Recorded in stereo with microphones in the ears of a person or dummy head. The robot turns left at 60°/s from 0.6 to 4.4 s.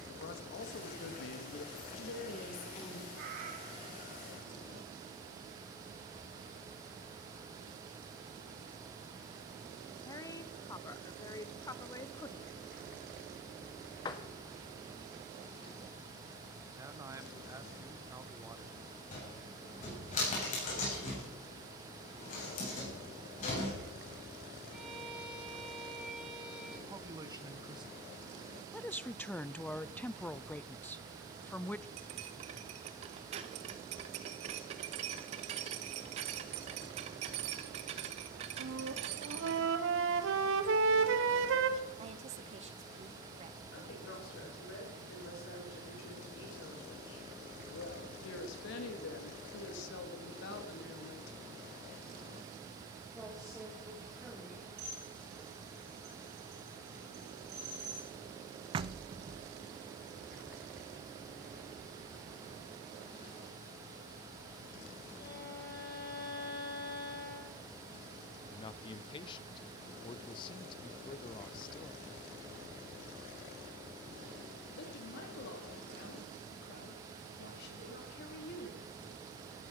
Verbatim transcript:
Proper, a very proper way of cooking it. And I'm asking how to water it. Population increasing. Let us return to our temporal greatness, from which not be impatient, or it will seem to be further off still. Lifting my belongings down. Why should they not carry you?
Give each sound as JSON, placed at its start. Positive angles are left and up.
{"t": 0.1, "sound": "a man speaking", "azimuth_deg": 115, "distance_m": 2.5}
{"t": 1.8, "sound": "a woman speaking", "azimuth_deg": 100, "distance_m": 5.0}
{"t": 3.1, "sound": "a cat meowing", "azimuth_deg": -95, "distance_m": 2.0}
{"t": 10.1, "sound": "a woman speaking", "side_deg": 20, "distance_m": 0.8}
{"t": 14.1, "sound": "a door slam", "side_deg": 25, "distance_m": 1.5}
{"t": 16.8, "sound": "a man speaking", "side_deg": -20, "distance_m": 1.2}
{"t": 19.1, "sound": "a cupboard door", "side_deg": 45, "distance_m": 7.5}
{"t": 24.7, "sound": "a violin", "side_deg": -5, "distance_m": 5.5}
{"t": 26.9, "sound": "a man speaking", "side_deg": -25, "distance_m": 1.4}
{"t": 28.7, "sound": "a woman speaking", "side_deg": 5, "distance_m": 0.5}
{"t": 32.0, "sound": "cutlery clinking", "side_deg": -30, "distance_m": 1.0}
{"t": 38.6, "sound": "a flute", "side_deg": -75, "distance_m": 1.4}
{"t": 42.0, "sound": "a woman speaking", "side_deg": -40, "distance_m": 1.0}
{"t": 43.7, "sound": "a woman speaking", "side_deg": 80, "distance_m": 8.5}
{"t": 47.7, "sound": "a woman speaking", "side_deg": 75, "distance_m": 2.5}
{"t": 53.1, "sound": "a woman speaking", "side_deg": -5, "distance_m": 4.0}
{"t": 54.8, "sound": "dishes clattering", "side_deg": -35, "distance_m": 7.5}
{"t": 58.7, "sound": "knocking", "side_deg": -35, "distance_m": 0.7}
{"t": 65.2, "sound": "a violin", "side_deg": 50, "distance_m": 9.5}
{"t": 68.5, "sound": "a man speaking", "side_deg": 25, "distance_m": 0.5}
{"t": 74.7, "sound": "a woman speaking", "side_deg": 60, "distance_m": 4.5}